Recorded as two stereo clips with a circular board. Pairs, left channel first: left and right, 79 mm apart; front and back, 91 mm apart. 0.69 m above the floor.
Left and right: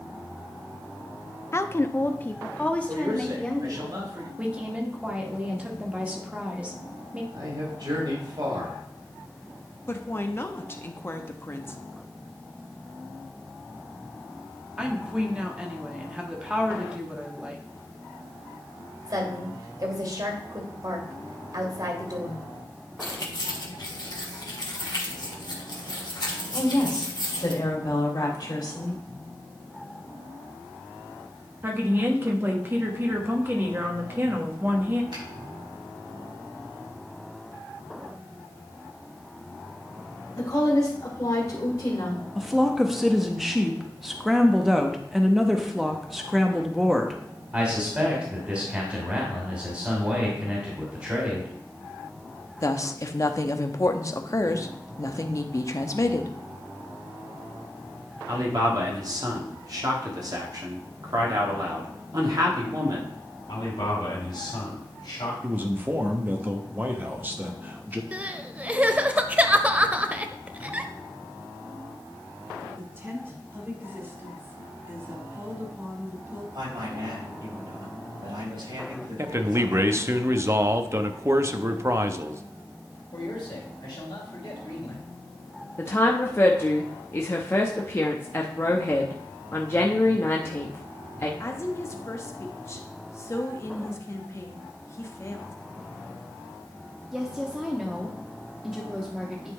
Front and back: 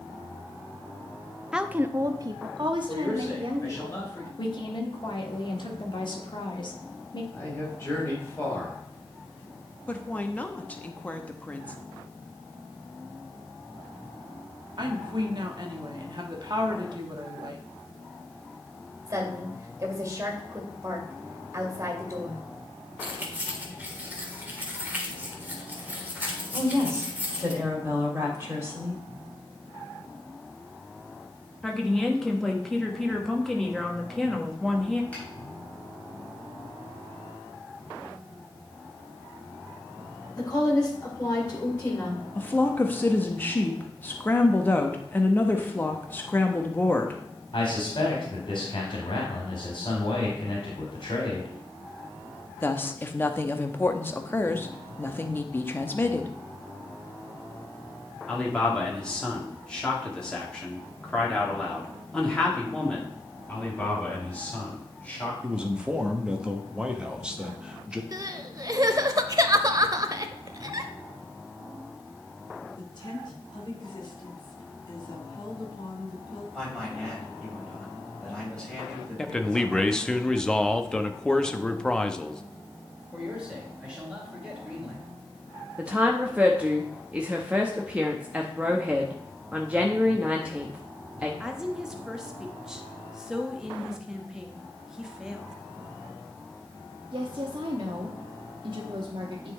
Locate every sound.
1.5 s a woman speaking: 100° left, 0.5 m; by 3.9 s 170° left, 1.5 m
2.9 s a man speaking: 55° right, 3.5 m
4.4 s a woman speaking: 20° right, 1.5 m
7.3 s a man speaking: 65° right, 3.5 m
9.9 s a woman speaking: 60° left, 0.8 m
14.8 s a woman speaking: 165° right, 1.2 m
19.1 s a woman speaking: 120° right, 2 m
23.0 s keys jangling: 110° left, 1.5 m
26.5 s a woman speaking: 120° left, 2.5 m
31.6 s a woman speaking: 80° right, 1.2 m
35.1 s a finger snap: 70° right, 4.5 m
40.4 s a woman speaking: 55° left, 2 m
42.4 s a woman speaking: 10° right, 0.7 m
47.5 s a man speaking: 20° right, 2 m
52.6 s a woman speaking: 60° left, 0.7 m
58.3 s a man speaking: 80° right, 1.9 m
63.5 s a man speaking: 70° left, 3 m
65.4 s a man speaking: 115° right, 1.0 m
68.1 s crying: 155° right, 0.5 m
72.8 s a woman speaking: 30° right, 2.5 m
76.5 s a man speaking: 80° right, 3.5 m
79.2 s a man speaking: 75° right, 0.6 m
83.1 s a man speaking: 100° left, 2.5 m
85.8 s a woman speaking: 115° left, 0.7 m
91.4 s a woman speaking: 100° left, 1.0 m
97.1 s a woman speaking: straight behind, 1.1 m